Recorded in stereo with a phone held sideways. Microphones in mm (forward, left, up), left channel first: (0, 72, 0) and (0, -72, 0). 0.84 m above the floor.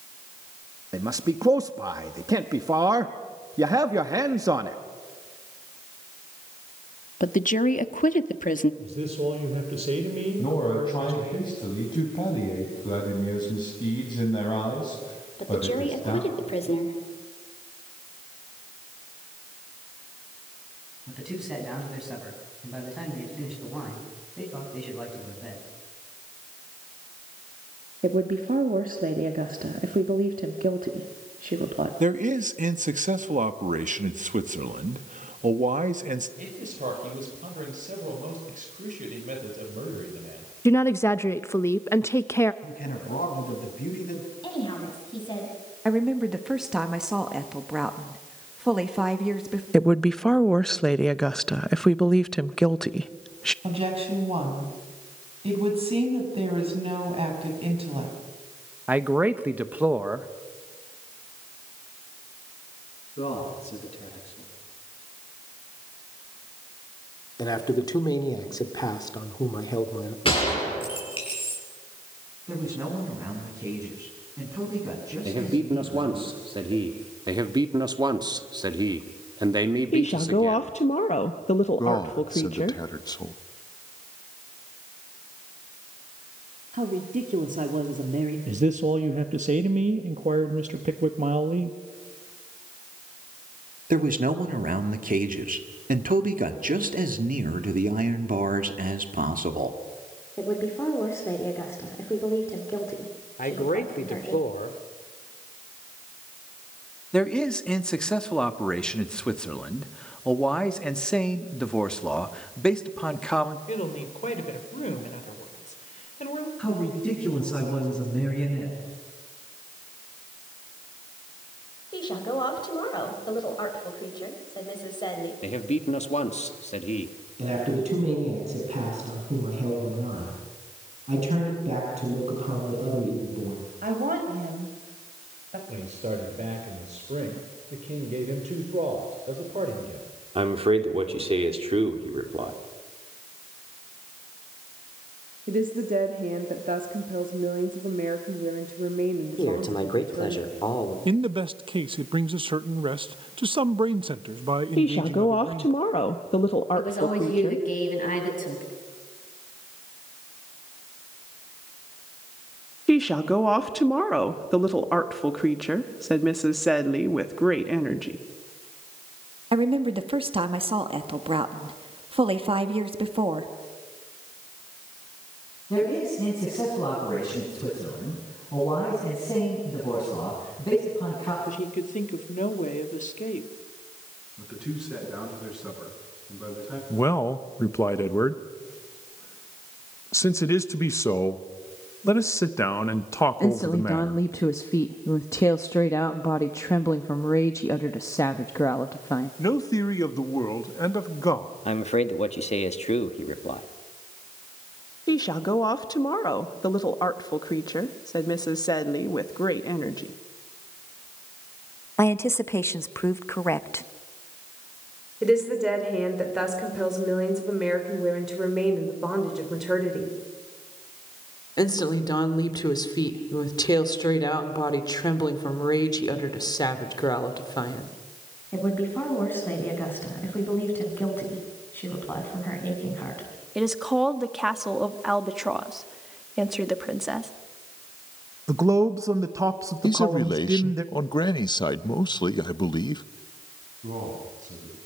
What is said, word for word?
They must be close by. They can't be far. You have your hands on it. But the jury acquitted the prisoner. Is this all you have to say to me? Nora tried hastily to palliate Vladimir's misdeeds in their eyes. But, but the jury acquitted the prisoner. The two sat down to their supper, and by the time they had finished the wine, they thought they should like to go to bed. It would be far worse, Lady Augusta, if we believed him guilty, she replied. There is in successful operation in Switzerland a wise and... In his heart, he was pondering several most excruciating methods of murdering the man. Do not exaggerate, Philippe, and take care. You can have robbed of the beauty that... Anyhow, he said... I remembered the first time I saw Ethel Broughton, fully five years before. It would be far worse, Lady Augusta, if we believed him guilty. She... Objection one. It would seem that there is no active intellect. I greatly deplore... God, said the taxman. That after the two maniacs had passed on whom I held my... There was no one around the cages, and Toby got just... They have beaten us once, said he. They have beaten us once, said he, and they may beat us again. He shall go off tomorrow, the little Wrong, artful creature. Said the tattered soul. How ridiculous I was as a married... Is this all you have to say to me? Inquired Mister Pickwick mildly. There was no one around the cages, and Toby got just as near to the iron bars as possible. It would be far worse, Lady Augusta, if we believed him guilty. I greatly deplore... There is in successful operation in Switzerland a wise and sane divorce law based upon common... It'll need quite a bit of room, in other words. And we're... How ridiculous I was as a marionette. He shall go off tomorrow, the little artful creature, said Missus Sedley. They have beaten us once, said he. And after the two maniacs had passed on whom I held my eye, I turned back to look upon the other newborn. I want him. When he started back in the spring, the king gave him two thralls as a parting gift. I'm afraid that what you say is true, he replied. It is the dead hand that thus compels millions of American women to remain in the... Here, to my great pleasure, all... In the best case, it brings a certain rest to some brain centers by... He shall go off brain. tomorrow, the little artful creature. It was always creature. you that gave and I that took. He shall go off tomorrow, the little artful creature, said Missus Sedley with great energy. I remembered the first time I saw Ethel Broughton, fully five years before. There is in successful operation in Switzerland a wise and sane divorce law based upon couples. He could think of no way of escape. But the two sat down to their supper, and by the time... Well, replied Edward, since it is to be so, let us sit down and talk Instantly, over the matter. Don leaped to his feet, and with tail straight out and body trembling from rage, he uttered a savage growl of defiance. No theory of the world and of God. I'm afraid that what you say is true, he replied. He shall go off tomorrow, the little artful creature, said Missus Sedley with great energy. My anticipations proved correct. It is the dead hand that thus compels millions of American women to remain in the bondage of maternity. Instantly, Don leaped to his feet, and with tail straight out and body trembling from rage, he uttered a savage growl of defiance. It would be far worse, Lady Augusta, if we believed him guilty, she replied from her aching heart. It is called the Castle of Albatross, answered the princess. The globes on the tops of the He's columns... He's a relation, their... on Granny's side, mostly, I believe. Wrong, said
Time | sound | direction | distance
0.9 | a man speaking | 25° right (ahead or behind) | 0.9 m
7.2 | a woman speaking | 65° left (ahead or behind) | 1.1 m
8.8 | a man speaking | 45° right (ahead or behind) | 3 m
10.4 | a man speaking | 35° left (ahead or behind) | 4.5 m
15.4 | a woman speaking | 45° left (ahead or behind) | 3 m
21.1 | a man speaking | 5° right (ahead or behind) | 6.5 m
28.0 | a woman speaking | 70° right (ahead or behind) | 1.5 m
32.0 | a man speaking | 60° right (ahead or behind) | 1.2 m
36.4 | a man speaking | 65° right (ahead or behind) | 4.5 m
40.6 | a woman speaking | 20° left (ahead or behind) | 0.7 m
42.6 | a man speaking | 80° left | 5.5 m
44.4 | a woman speaking | 30° left (ahead or behind) | 5.5 m
45.9 | a woman speaking | 5° right (ahead or behind) | 1.1 m
49.7 | a woman speaking | 5° left (ahead or behind) | 0.5 m
53.6 | a woman speaking | 40° right (ahead or behind) | 6 m
58.9 | a man speaking | 10° right (ahead or behind) | 1.0 m
63.2 | a man speaking | 45° left (ahead or behind) | 9.5 m
67.4 | a man speaking | 25° left (ahead or behind) | 2 m
70.2 | a gunshot | 40° left (ahead or behind) | 7.5 m
72.5 | a man speaking | 25° right (ahead or behind) | 7 m
75.2 | a man speaking | 35° right (ahead or behind) | 1.8 m
77.3 | a man speaking | 30° right (ahead or behind) | 1.4 m
79.9 | a woman speaking | 50° left (ahead or behind) | 0.8 m
81.8 | a man speaking | 25° left (ahead or behind) | 1.1 m
86.7 | a man speaking | 60° right (ahead or behind) | 1.8 m
88.5 | a man speaking | 55° right (ahead or behind) | 1.2 m
93.9 | a man speaking | 70° right (ahead or behind) | 1.7 m
100.4 | a woman speaking | 20° left (ahead or behind) | 2.5 m
103.4 | a man speaking | 65° left (ahead or behind) | 2.0 m
107.1 | a man speaking | 5° left (ahead or behind) | 1.1 m
113.7 | a woman speaking | 55° left (ahead or behind) | 4 m
116.6 | a man speaking | 5° left (ahead or behind) | 8.5 m
121.9 | a woman speaking | 30° left (ahead or behind) | 5 m
125.4 | a man speaking | 50° left (ahead or behind) | 1.9 m
127.4 | a man speaking | 50° right (ahead or behind) | 8.5 m
133.8 | a woman speaking | 80° right | 5.5 m
135.7 | a man speaking | 55° right (ahead or behind) | 3 m
140.3 | a man speaking | 40° right (ahead or behind) | 2.5 m
145.5 | a woman speaking | 70° right (ahead or behind) | 1.6 m
149.4 | a man speaking | 30° left (ahead or behind) | 3 m
151.1 | a man speaking | 35° right (ahead or behind) | 0.6 m
154.8 | a woman speaking | 45° left (ahead or behind) | 0.8 m
156.8 | a woman speaking | 65° left (ahead or behind) | 7.5 m
162.9 | a woman speaking | centre (ahead or behind) | 1.1 m
169.5 | a woman speaking | 40° right (ahead or behind) | 1.3 m
175.7 | a man speaking | 25° left (ahead or behind) | 9 m
181.5 | a woman speaking | 60° left (ahead or behind) | 1.9 m
184.4 | a man speaking | 10° right (ahead or behind) | 9 m
186.9 | a man speaking | 20° left (ahead or behind) | 0.9 m
193.4 | a woman speaking | 20° left (ahead or behind) | 0.7 m
199.4 | a man speaking | 25° left (ahead or behind) | 1.3 m
201.7 | a man speaking | 50° left (ahead or behind) | 1.4 m
205.1 | a woman speaking | 25° left (ahead or behind) | 1.1 m
212.0 | a woman speaking | 20° left (ahead or behind) | 0.8 m
215.2 | a woman speaking | 5° right (ahead or behind) | 3 m
221.6 | a woman speaking | 30° left (ahead or behind) | 2 m
228.5 | a woman speaking | 15° left (ahead or behind) | 7 m
233.6 | a woman speaking | centre (ahead or behind) | 1.2 m
238.5 | a man speaking | 20° right (ahead or behind) | 1.0 m
239.8 | a man speaking | 30° left (ahead or behind) | 0.6 m
243.8 | a man speaking | 60° right (ahead or behind) | 6 m